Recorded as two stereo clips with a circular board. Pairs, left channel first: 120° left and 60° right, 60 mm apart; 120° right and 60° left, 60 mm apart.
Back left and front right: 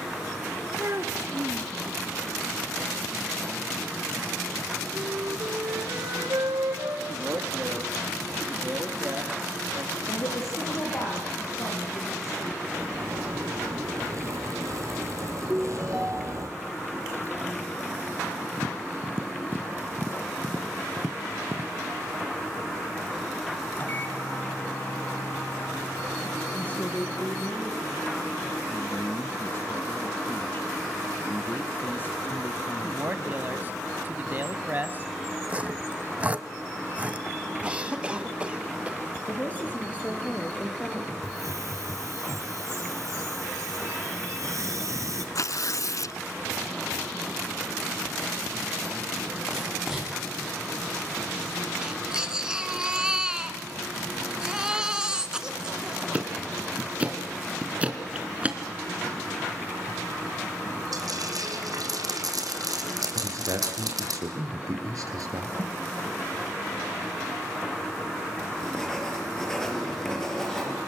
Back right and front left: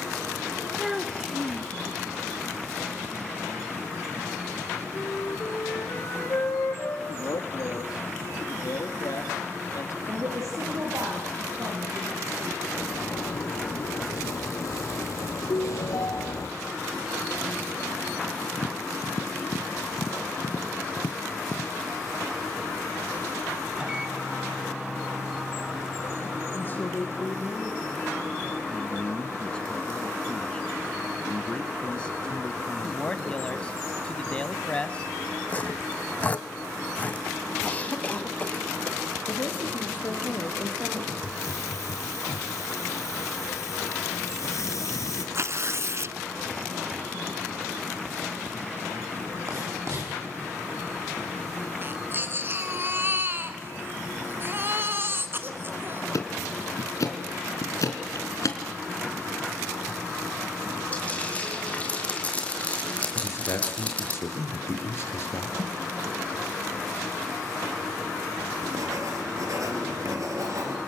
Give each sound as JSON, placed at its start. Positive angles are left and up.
{"t": 0.8, "sound": "a child speaking", "azimuth_deg": -25, "distance_m": 1.5}
{"t": 4.9, "sound": "a flute", "azimuth_deg": -70, "distance_m": 6.5}
{"t": 7.1, "sound": "a man speaking", "azimuth_deg": -110, "distance_m": 6.0}
{"t": 10.1, "sound": "a woman speaking", "azimuth_deg": 85, "distance_m": 6.5}
{"t": 12.7, "sound": "a zipper", "azimuth_deg": -95, "distance_m": 4.0}
{"t": 15.5, "sound": "a ringtone", "azimuth_deg": -135, "distance_m": 4.0}
{"t": 18.6, "sound": "tapping", "azimuth_deg": -110, "distance_m": 2.5}
{"t": 23.8, "sound": "a microwave", "azimuth_deg": 125, "distance_m": 1.0}
{"t": 26.5, "sound": "a woman speaking", "azimuth_deg": 180, "distance_m": 7.5}
{"t": 28.7, "sound": "a man speaking", "azimuth_deg": 170, "distance_m": 2.0}
{"t": 32.8, "sound": "a man speaking", "azimuth_deg": -65, "distance_m": 1.3}
{"t": 35.5, "sound": "sawing", "azimuth_deg": -95, "distance_m": 0.9}
{"t": 37.6, "sound": "a cough", "azimuth_deg": -105, "distance_m": 1.7}
{"t": 39.3, "sound": "a woman speaking", "azimuth_deg": -175, "distance_m": 4.5}
{"t": 41.2, "sound": "a hiss", "azimuth_deg": -90, "distance_m": 3.0}
{"t": 45.4, "sound": "tearing paper", "azimuth_deg": 95, "distance_m": 0.6}
{"t": 49.5, "sound": "writing", "azimuth_deg": 20, "distance_m": 9.0}
{"t": 51.8, "sound": "a baby crying", "azimuth_deg": 15, "distance_m": 1.7}
{"t": 56.1, "sound": "ticking", "azimuth_deg": -125, "distance_m": 2.5}
{"t": 60.9, "sound": "frying", "azimuth_deg": -55, "distance_m": 3.5}
{"t": 63.1, "sound": "a man speaking", "azimuth_deg": -75, "distance_m": 4.5}
{"t": 68.6, "sound": "writing", "azimuth_deg": 40, "distance_m": 6.0}